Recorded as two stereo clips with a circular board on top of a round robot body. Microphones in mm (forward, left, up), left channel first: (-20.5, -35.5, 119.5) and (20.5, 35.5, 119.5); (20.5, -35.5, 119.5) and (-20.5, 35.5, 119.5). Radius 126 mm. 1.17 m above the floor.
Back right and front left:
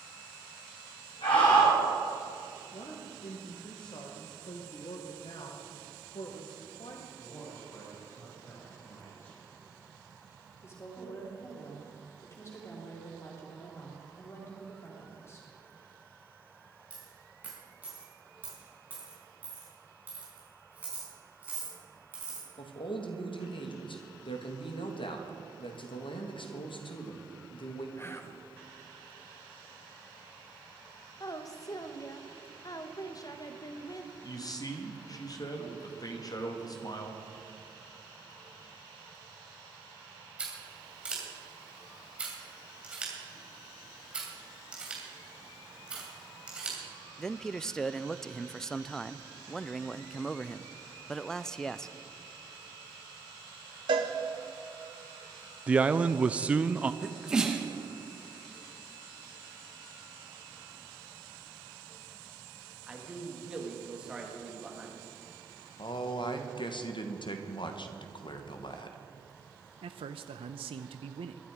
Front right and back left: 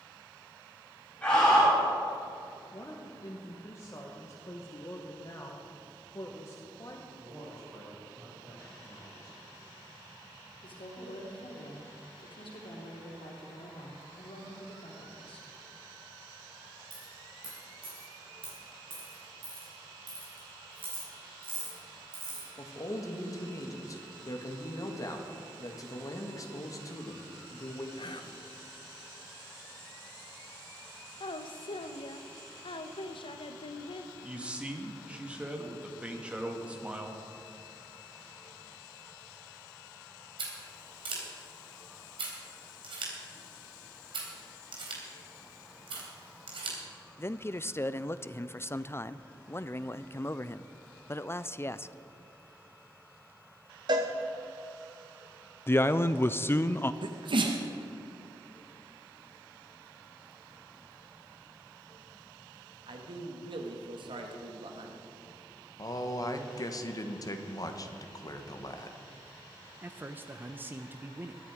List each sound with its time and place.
1.2 s a scream: 135° right, 3.5 m
2.7 s a woman speaking: 115° right, 1.6 m
7.2 s a man speaking: 170° right, 7.5 m
10.6 s a woman speaking: 60° right, 3 m
16.9 s a dropped coin: 135° left, 5 m
22.6 s a man speaking: 110° right, 1.8 m
28.0 s whispering: 60° right, 1.5 m
31.2 s a woman speaking: 70° right, 1.1 m
34.2 s a man speaking: 165° right, 1.7 m
40.4 s scissors: 140° left, 3 m
47.2 s a man speaking: 40° right, 0.6 m
53.9 s a cowbell: 85° left, 0.9 m
55.7 s a man speaking: 10° right, 0.6 m
57.0 s a sneeze: 140° left, 1.1 m
62.9 s a man speaking: 140° left, 1.8 m
65.8 s a man speaking: 100° right, 1.5 m
69.8 s a man speaking: 55° left, 0.6 m